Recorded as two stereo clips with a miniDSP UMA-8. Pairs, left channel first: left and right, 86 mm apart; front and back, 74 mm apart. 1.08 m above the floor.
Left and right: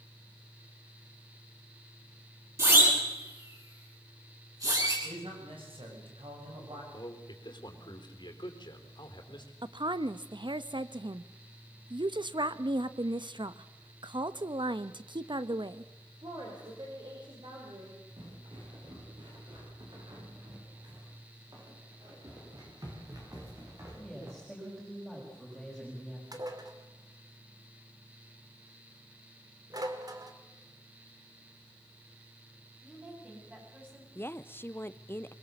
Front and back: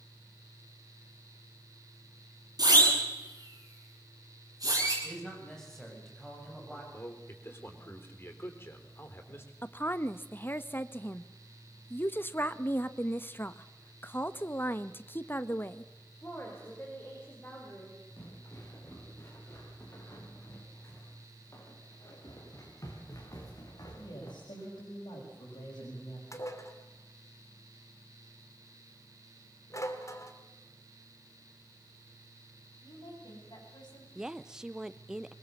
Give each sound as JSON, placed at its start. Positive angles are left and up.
{"t": 2.6, "sound": "a siren", "azimuth_deg": -150, "distance_m": 8.5}
{"t": 5.0, "sound": "a man speaking", "azimuth_deg": -85, "distance_m": 7.5}
{"t": 6.9, "sound": "a man speaking", "azimuth_deg": 55, "distance_m": 3.5}
{"t": 9.6, "sound": "a woman speaking", "azimuth_deg": -60, "distance_m": 0.9}
{"t": 16.2, "sound": "a woman speaking", "azimuth_deg": -60, "distance_m": 5.0}
{"t": 18.2, "sound": "footsteps", "azimuth_deg": -60, "distance_m": 10.0}
{"t": 24.0, "sound": "a woman speaking", "azimuth_deg": -5, "distance_m": 6.5}
{"t": 26.3, "sound": "dishes clattering", "azimuth_deg": -45, "distance_m": 2.0}
{"t": 32.8, "sound": "a woman speaking", "azimuth_deg": -20, "distance_m": 9.0}
{"t": 34.1, "sound": "a woman speaking", "azimuth_deg": 110, "distance_m": 0.7}